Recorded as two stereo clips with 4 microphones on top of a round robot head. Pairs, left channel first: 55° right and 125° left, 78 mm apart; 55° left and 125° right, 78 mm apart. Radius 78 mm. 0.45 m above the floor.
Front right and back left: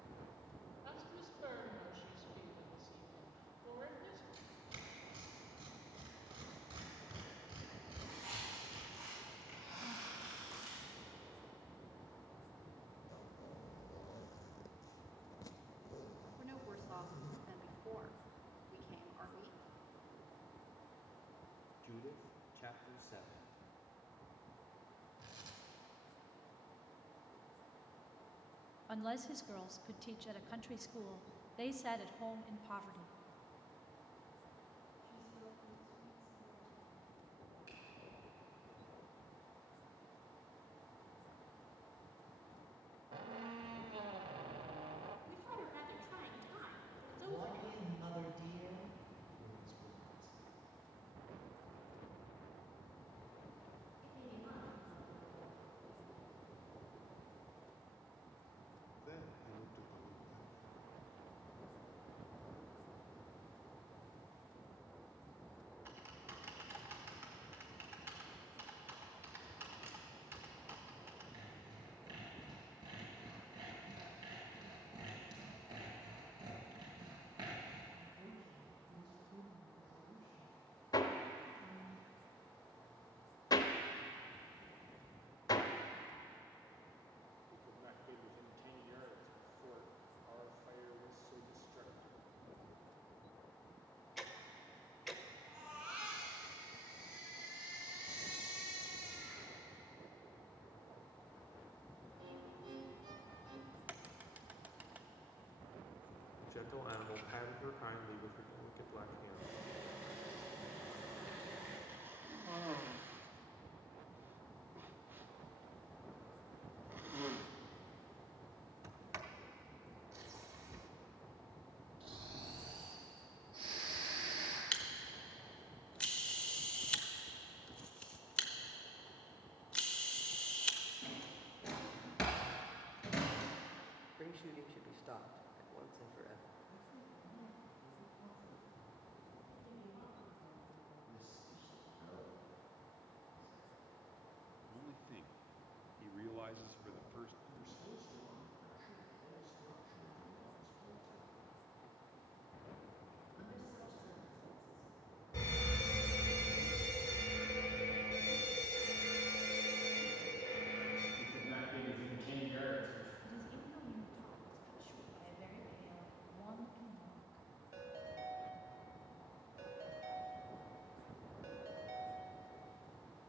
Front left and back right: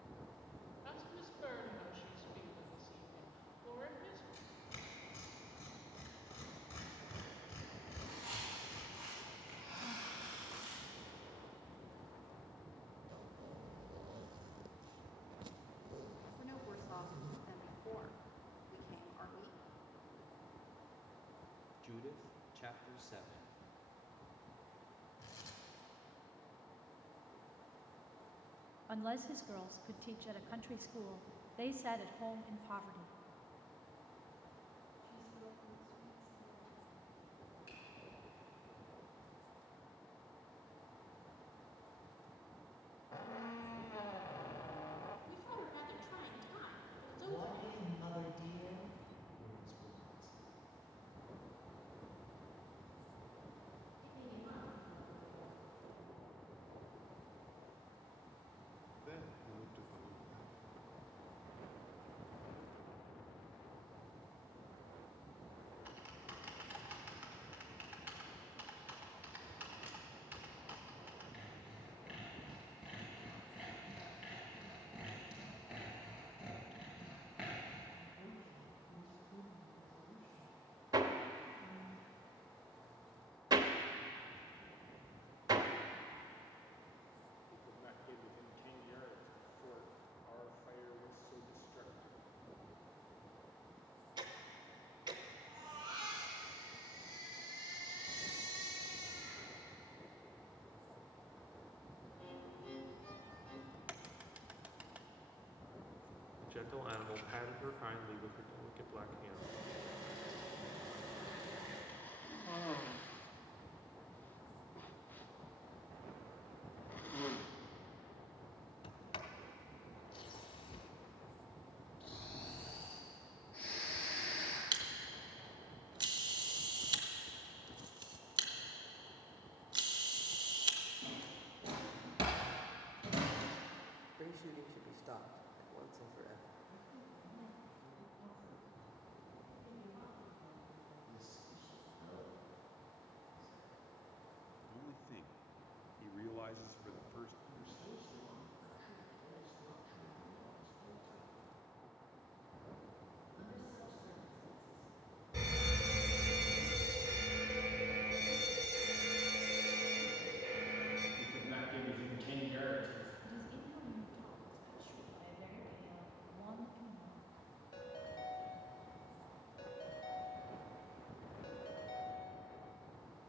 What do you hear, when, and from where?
0.8 s a woman speaking: 135° left, 2.5 m
4.3 s tearing paper: 115° left, 3 m
8.0 s a squeak: 175° left, 6.5 m
13.1 s a zipper: 100° right, 0.6 m
16.4 s a woman speaking: 90° left, 1.2 m
21.8 s a man speaking: 35° right, 0.9 m
25.2 s tearing paper: 105° left, 1.8 m
28.9 s a woman speaking: 140° right, 0.8 m
35.0 s a woman speaking: straight behind, 5.5 m
37.7 s a finger snap: 175° left, 4.5 m
43.1 s a squeak: 110° left, 0.5 m
45.3 s a woman speaking: 80° left, 2 m
47.2 s a man speaking: 110° left, 2.5 m
54.0 s a woman speaking: 155° right, 6.5 m
58.9 s a man speaking: 70° right, 1.2 m
65.8 s typing on a keyboard: 175° left, 1.8 m
71.3 s sawing: 155° left, 3 m
77.9 s a woman speaking: 150° left, 3 m
80.9 s hammering: 90° right, 1.0 m
87.5 s a man speaking: 100° left, 1.2 m
94.2 s ticking: 145° right, 1.1 m
95.5 s a baby crying: 155° right, 3 m
102.2 s a violin: 130° left, 1.8 m
103.7 s a crack: 175° left, 0.9 m
106.4 s a man speaking: 65° right, 1.3 m
109.3 s boiling: 165° right, 4.5 m
111.9 s a cough: 95° left, 1.0 m
118.8 s a sliding door: 70° left, 0.7 m
122.0 s snoring: 130° left, 2.5 m
124.7 s a camera shutter: 130° right, 1.0 m
131.0 s a drawer: 135° right, 2.5 m
134.2 s a man speaking: 165° right, 1.2 m
136.7 s a man speaking: 130° right, 6.5 m
139.5 s a woman speaking: 80° right, 3 m
141.1 s a man speaking: 170° right, 5 m
144.7 s a man speaking: 75° left, 0.8 m
147.4 s a man speaking: 165° left, 6.5 m
153.4 s a woman speaking: 140° right, 7 m
155.3 s a fire alarm: 95° right, 3.5 m
161.2 s a man speaking: 120° right, 6 m
163.2 s a woman speaking: 130° right, 2.5 m
167.7 s a ringtone: 85° left, 1.6 m